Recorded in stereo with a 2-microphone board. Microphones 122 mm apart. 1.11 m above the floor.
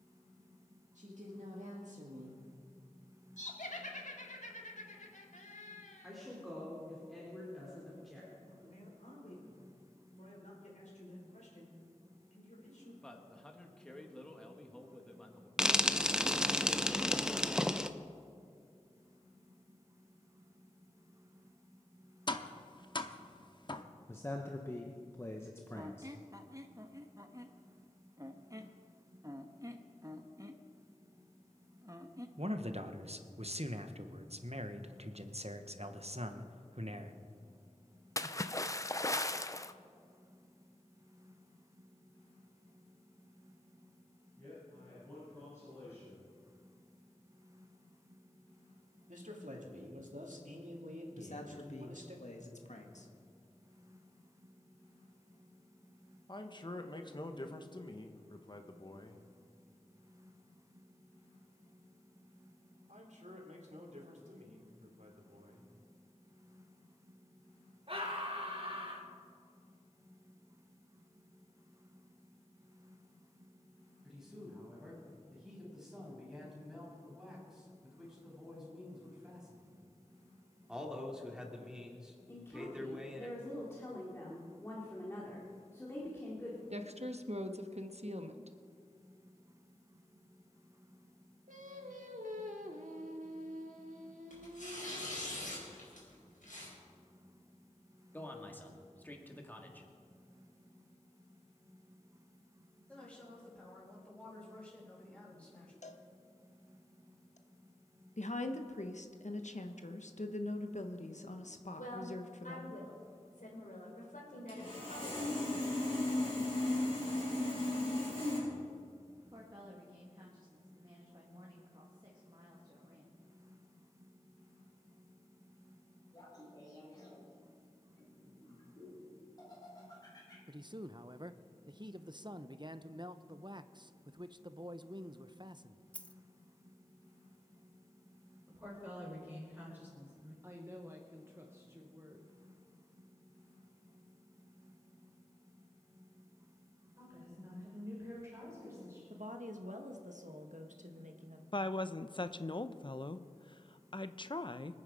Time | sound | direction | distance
0.9 | a woman speaking | 70° right (ahead or behind) | 2.0 m
3.4 | laughter | 75° left (ahead or behind) | 2.5 m
6.0 | a woman speaking | centre (ahead or behind) | 3 m
8.5 | a man speaking | 70° left (ahead or behind) | 5 m
13.0 | a man speaking | 5° left (ahead or behind) | 1.9 m
15.6 | frying | 5° right (ahead or behind) | 0.7 m
22.3 | tapping | 35° left (ahead or behind) | 0.8 m
24.1 | a man speaking | 20° left (ahead or behind) | 1.1 m
25.7 | a squeak | 25° right (ahead or behind) | 0.9 m
32.4 | a man speaking | 55° right (ahead or behind) | 1.0 m
38.2 | a splash | 25° left (ahead or behind) | 0.6 m
44.4 | a man speaking | 20° left (ahead or behind) | 7 m
49.1 | a man speaking | 80° right | 2.5 m
51.1 | a man speaking | 65° left (ahead or behind) | 2.0 m
56.3 | a man speaking | 35° left (ahead or behind) | 1.3 m
62.9 | a man speaking | 65° right (ahead or behind) | 3 m
67.9 | a scream | 45° right (ahead or behind) | 3.5 m
74.0 | a man speaking | 5° right (ahead or behind) | 7 m
80.7 | a man speaking | 5° right (ahead or behind) | 2.5 m
82.3 | a woman speaking | 20° left (ahead or behind) | 2.5 m
86.7 | a woman speaking | 55° right (ahead or behind) | 1.0 m
91.5 | singing | 80° right | 1.5 m
94.3 | tearing paper | 85° left | 5 m
98.1 | a man speaking | 15° left (ahead or behind) | 2.0 m
102.9 | a woman speaking | 10° left (ahead or behind) | 5 m
105.8 | a cowbell | 65° left (ahead or behind) | 1.0 m
108.2 | a woman speaking | 65° left (ahead or behind) | 1.2 m
111.8 | a woman speaking | 85° left | 4.5 m
114.5 | sawing | 45° left (ahead or behind) | 7 m
119.2 | a woman speaking | 35° right (ahead or behind) | 2.0 m
126.1 | laughter | 30° left (ahead or behind) | 7 m
130.5 | a man speaking | 35° right (ahead or behind) | 0.6 m
135.9 | a dropped coin | 10° left (ahead or behind) | 0.6 m
138.5 | a woman speaking | 15° right (ahead or behind) | 4.5 m
140.4 | a woman speaking | 20° right (ahead or behind) | 1.1 m
147.0 | a woman speaking | 20° right (ahead or behind) | 5 m
149.1 | a woman speaking | 75° right (ahead or behind) | 1.3 m
151.5 | a woman speaking | 40° left (ahead or behind) | 0.6 m